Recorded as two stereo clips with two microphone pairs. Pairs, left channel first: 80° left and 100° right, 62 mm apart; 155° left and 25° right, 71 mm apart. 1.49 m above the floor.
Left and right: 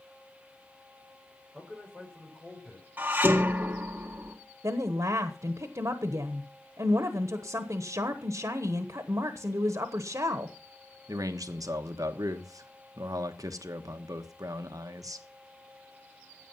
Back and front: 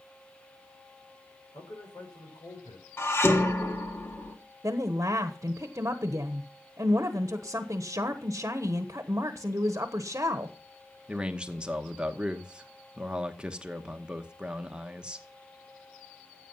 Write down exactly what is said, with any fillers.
How could I fight for the coal pit? Then they laughed and picked him up again, and one of them took something sharp and shiny and cut marks into his upper shell. They ranged themselves about Ruth. Norhala kissed her upon both brown eyes.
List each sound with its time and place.
1.5 s a man speaking: 160° left, 5 m; by 2.9 s 150° left, 6 m
3.0 s dishes clattering: 155° right, 1.7 m
4.6 s a woman speaking: 75° right, 1.2 m
11.1 s a man speaking: 100° right, 1.1 m